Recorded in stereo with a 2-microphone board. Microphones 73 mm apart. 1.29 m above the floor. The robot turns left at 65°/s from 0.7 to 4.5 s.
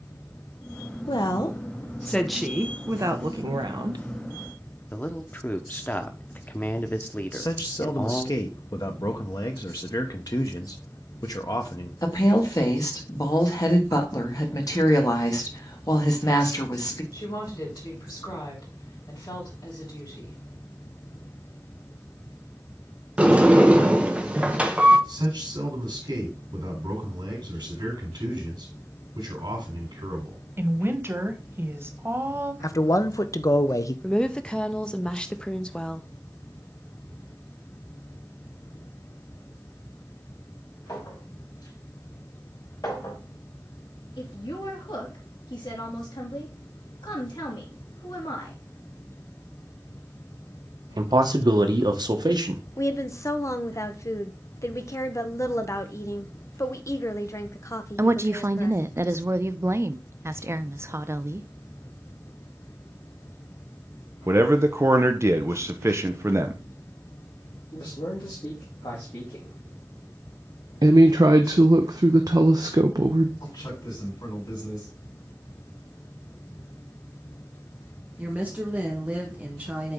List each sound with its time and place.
1.1 s a woman speaking: 80° left, 0.8 m; by 4.0 s 110° right, 0.8 m
4.9 s a man speaking: 25° left (ahead or behind), 0.8 m
7.3 s a man speaking: 55° left (ahead or behind), 0.8 m
12.0 s a woman speaking: 55° left (ahead or behind), 1.5 m
17.1 s a woman speaking: 70° left (ahead or behind), 4.5 m
23.2 s a sliding door: 15° right (ahead or behind), 0.8 m
25.1 s a man speaking: 85° right, 3 m
30.6 s a woman speaking: 35° right (ahead or behind), 1.0 m
32.6 s a man speaking: 50° left (ahead or behind), 0.6 m
34.0 s a woman speaking: 10° left (ahead or behind), 0.5 m
40.9 s a clink: 65° left (ahead or behind), 3.5 m
44.2 s a woman speaking: 80° left, 2.5 m
51.0 s a man speaking: 70° right (ahead or behind), 0.9 m
52.8 s a woman speaking: 40° left (ahead or behind), 0.8 m
58.0 s a woman speaking: 35° right (ahead or behind), 0.5 m
64.3 s a man speaking: 40° right (ahead or behind), 0.6 m
67.7 s a man speaking: 80° left, 2.5 m
70.8 s a woman speaking: 60° right (ahead or behind), 0.5 m
73.4 s a man speaking: 70° left (ahead or behind), 5 m
78.2 s a woman speaking: 20° right (ahead or behind), 1.2 m